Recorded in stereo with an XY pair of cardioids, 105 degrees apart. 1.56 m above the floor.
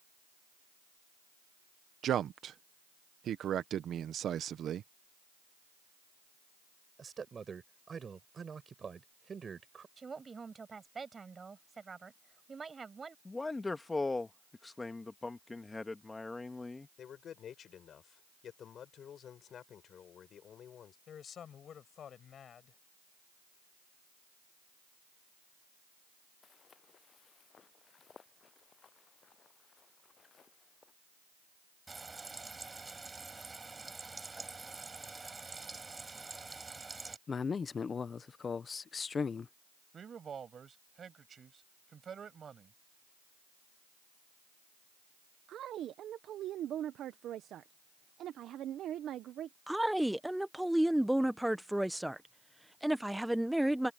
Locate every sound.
2.0 s a man speaking: 60° right
7.0 s a man speaking: 35° right
10.0 s a woman speaking: 30° right
13.2 s a man speaking: 20° left
17.0 s a man speaking: 55° left
21.1 s a man speaking: 55° left
26.4 s footsteps: 45° left
31.9 s frying: 20° right
37.3 s a man speaking: 35° left
39.9 s a man speaking: 40° right
45.5 s a woman speaking: 65° right
49.7 s a woman speaking: 5° right